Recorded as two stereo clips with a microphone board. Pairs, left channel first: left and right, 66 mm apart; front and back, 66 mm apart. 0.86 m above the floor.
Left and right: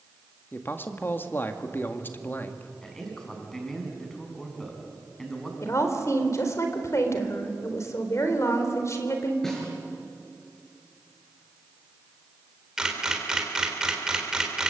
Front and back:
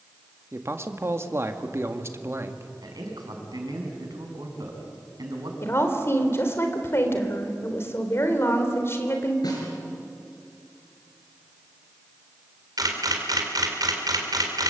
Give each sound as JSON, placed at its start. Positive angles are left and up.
{"t": 0.5, "sound": "a man speaking", "azimuth_deg": 140, "distance_m": 1.8}
{"t": 2.8, "sound": "a man speaking", "azimuth_deg": 170, "distance_m": 6.0}
{"t": 5.6, "sound": "a woman speaking", "azimuth_deg": 50, "distance_m": 3.5}
{"t": 9.4, "sound": "a snare drum", "azimuth_deg": 5, "distance_m": 6.5}
{"t": 12.8, "sound": "a camera shutter", "azimuth_deg": -170, "distance_m": 3.5}